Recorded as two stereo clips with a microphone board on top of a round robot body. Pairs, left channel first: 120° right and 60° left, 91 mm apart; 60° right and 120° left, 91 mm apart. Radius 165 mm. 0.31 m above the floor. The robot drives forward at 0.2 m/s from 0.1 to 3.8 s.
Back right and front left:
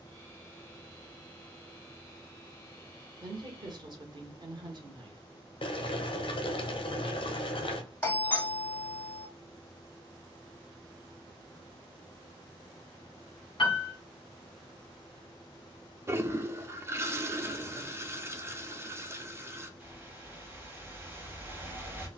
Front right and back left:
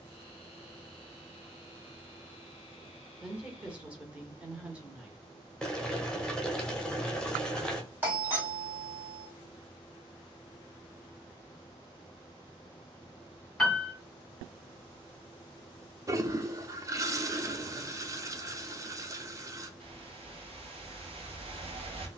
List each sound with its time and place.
3.2 s a woman speaking: 40° left, 1.3 m; by 5.2 s 45° left, 1.3 m
5.6 s boiling: 140° right, 0.8 m
8.0 s a doorbell: straight behind, 1.9 m
13.6 s a piano: 145° right, 1.4 m
16.1 s a toilet flushing: 100° left, 0.7 m
19.8 s a whoosh: 130° left, 0.8 m